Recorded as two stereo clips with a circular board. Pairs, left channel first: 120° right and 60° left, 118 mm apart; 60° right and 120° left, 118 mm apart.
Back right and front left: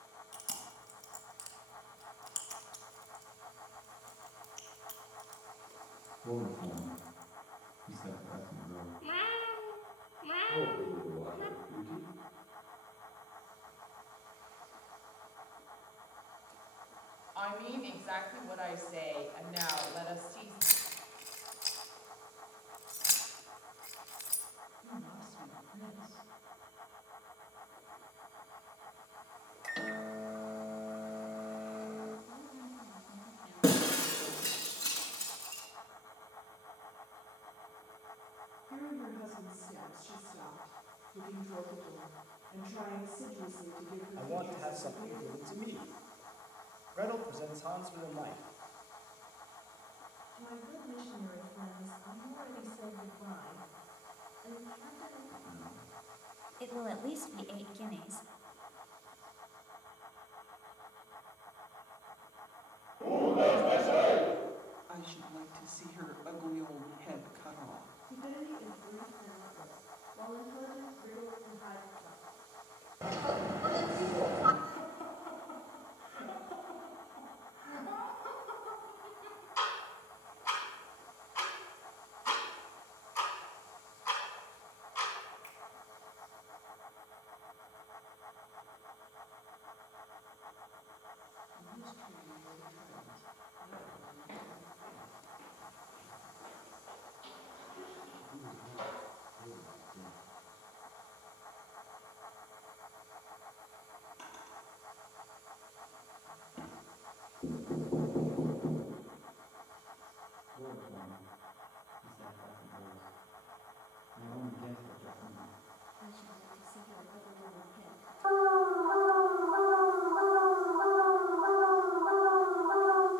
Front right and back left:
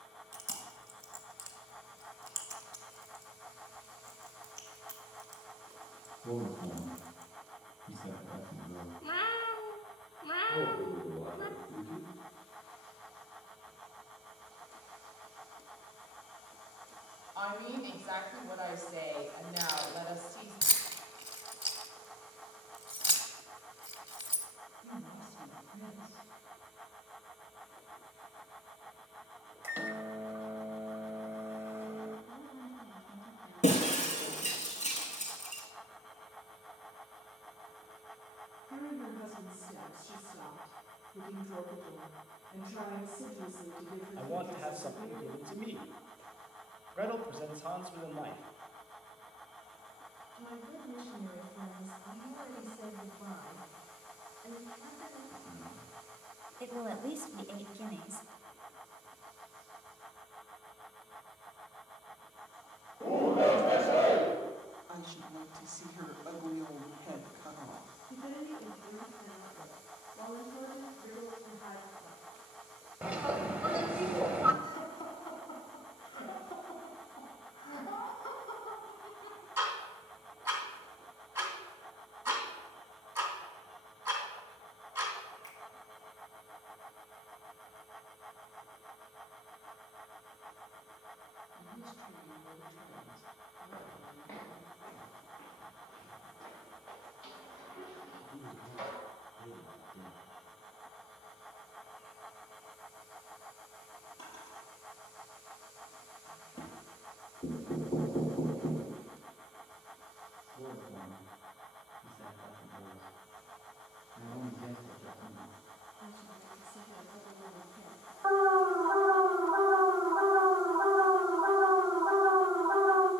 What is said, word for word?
Vodafone ist ja fertig, oder? Oh, warte, bitte. I mean exactly what I say, and now let us see. You must be a prince. Hearing her husband's steps, she stopped, looking toward the door, and trying assiduously to give her. I want to have something given to me. Gretel presents Hans with a knife. My good missionary friends, I already said goodbye. It will at least be eight guineas. I should like to see her ugly old head cut off. Divinity is brief and effort, while intelligence, riddles, and high class.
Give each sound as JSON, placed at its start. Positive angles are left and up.
{"t": 0.3, "sound": "chewing", "azimuth_deg": -175, "distance_m": 1.8}
{"t": 6.2, "sound": "a man speaking", "azimuth_deg": -70, "distance_m": 2.5}
{"t": 9.0, "sound": "a cat meowing", "azimuth_deg": -105, "distance_m": 0.5}
{"t": 10.5, "sound": "a man speaking", "azimuth_deg": -100, "distance_m": 3.0}
{"t": 17.4, "sound": "a woman speaking", "azimuth_deg": 130, "distance_m": 1.5}
{"t": 19.6, "sound": "keys jangling", "azimuth_deg": 120, "distance_m": 1.2}
{"t": 24.8, "sound": "a woman speaking", "azimuth_deg": -70, "distance_m": 3.0}
{"t": 29.6, "sound": "a microwave", "azimuth_deg": 130, "distance_m": 0.7}
{"t": 32.3, "sound": "a woman speaking", "azimuth_deg": -115, "distance_m": 1.9}
{"t": 33.6, "sound": "breaking glass", "azimuth_deg": -55, "distance_m": 2.5}
{"t": 38.7, "sound": "a woman speaking", "azimuth_deg": -130, "distance_m": 4.0}
{"t": 44.2, "sound": "a man speaking", "azimuth_deg": 60, "distance_m": 1.0}
{"t": 50.4, "sound": "a woman speaking", "azimuth_deg": -165, "distance_m": 2.0}
{"t": 55.3, "sound": "a man speaking", "azimuth_deg": -130, "distance_m": 2.5}
{"t": 56.6, "sound": "a woman speaking", "azimuth_deg": 150, "distance_m": 1.0}
{"t": 63.0, "sound": "a shout", "azimuth_deg": -125, "distance_m": 4.0}
{"t": 64.9, "sound": "a woman speaking", "azimuth_deg": 130, "distance_m": 1.0}
{"t": 68.1, "sound": "a woman speaking", "azimuth_deg": -100, "distance_m": 1.7}
{"t": 73.0, "sound": "a bird", "azimuth_deg": 70, "distance_m": 0.8}
{"t": 74.6, "sound": "laughter", "azimuth_deg": -100, "distance_m": 3.0}
{"t": 79.6, "sound": "ticking", "azimuth_deg": -175, "distance_m": 2.5}
{"t": 85.4, "sound": "a finger snap", "azimuth_deg": -110, "distance_m": 1.8}
{"t": 91.5, "sound": "a woman speaking", "azimuth_deg": -105, "distance_m": 2.5}
{"t": 93.7, "sound": "footsteps", "azimuth_deg": -130, "distance_m": 5.0}
{"t": 98.2, "sound": "a man speaking", "azimuth_deg": -75, "distance_m": 1.8}
{"t": 104.2, "sound": "a drawer", "azimuth_deg": -110, "distance_m": 3.5}
{"t": 107.4, "sound": "knocking", "azimuth_deg": -70, "distance_m": 1.5}
{"t": 110.5, "sound": "a man speaking", "azimuth_deg": -155, "distance_m": 4.5}
{"t": 116.0, "sound": "a woman speaking", "azimuth_deg": -125, "distance_m": 3.0}
{"t": 118.2, "sound": "an alarm", "azimuth_deg": 75, "distance_m": 1.1}